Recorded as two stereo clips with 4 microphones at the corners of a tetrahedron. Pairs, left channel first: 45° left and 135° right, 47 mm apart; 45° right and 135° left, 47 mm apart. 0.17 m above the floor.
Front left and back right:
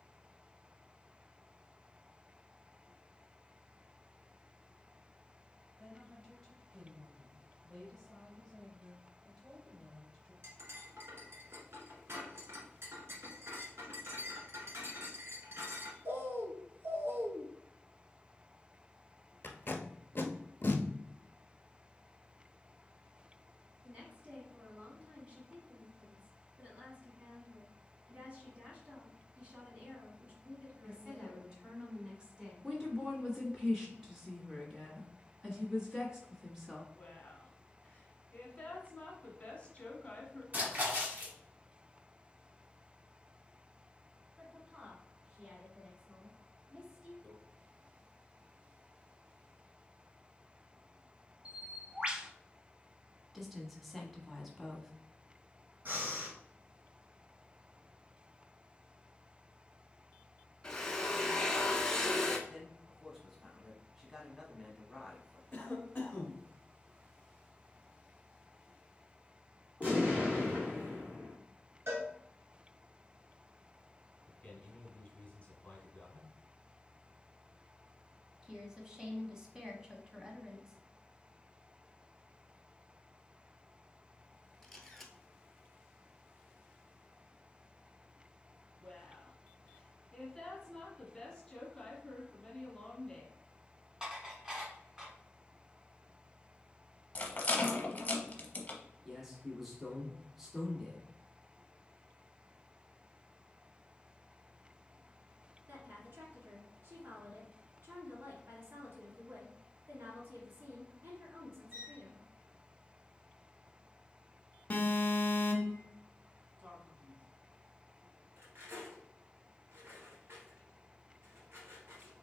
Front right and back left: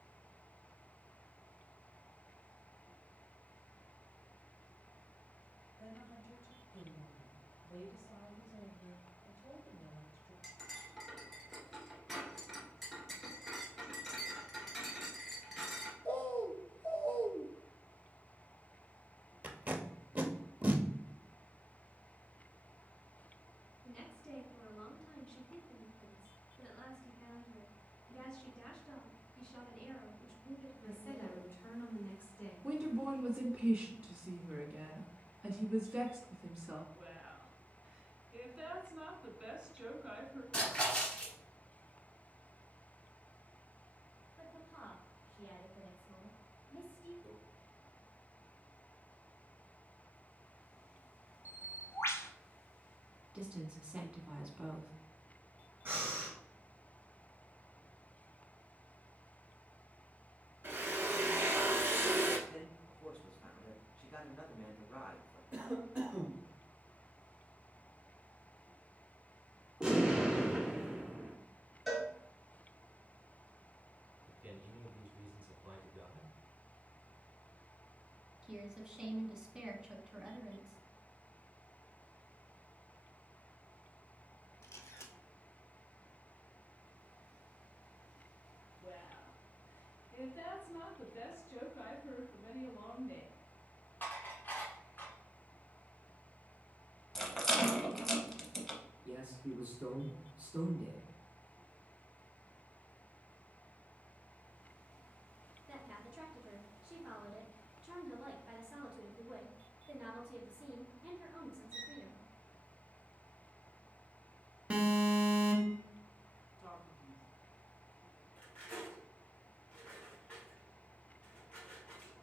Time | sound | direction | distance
5.8 | a woman speaking | 65° right | 2.5 m
10.4 | cutlery clinking | 135° right | 1.4 m
16.1 | a bird | 100° right | 1.0 m
19.4 | tape being pulled | 85° left | 0.8 m
23.8 | a woman speaking | 105° right | 1.5 m
30.8 | a woman speaking | 70° right | 1.8 m
32.6 | a woman speaking | 170° left | 1.4 m
37.0 | a woman speaking | 90° left | 1.2 m
40.5 | a splash | 105° right | 1.7 m
44.4 | a woman speaking | 70° right | 1.5 m
47.2 | a microwave | 105° left | 1.5 m
51.5 | a bird | 65° right | 0.5 m
53.3 | a woman speaking | 140° left | 1.1 m
55.9 | breathing | straight behind | 2.5 m
60.6 | a drill | 120° left | 0.9 m
62.5 | a man speaking | 60° right | 1.1 m
65.5 | a cough | 105° left | 1.3 m
69.8 | an explosion | 160° right | 1.8 m
71.9 | a cowbell | 135° right | 1.3 m
74.3 | a man speaking | 95° left | 1.5 m
78.4 | a woman speaking | 175° left | 1.0 m
84.6 | a camera shutter | 40° right | 0.8 m
88.8 | a woman speaking | 40° right | 1.6 m
94.0 | dishes clattering | 65° right | 1.2 m
97.2 | a rattle | 35° left | 1.0 m
99.0 | a man speaking | 145° left | 1.3 m
105.7 | a woman speaking | 160° right | 2 m
111.7 | a violin | 170° right | 1.7 m
114.7 | an alarm | 85° left | 1.0 m
116.6 | a man speaking | 105° right | 1.2 m
118.4 | cutlery clinking | 105° right | 2 m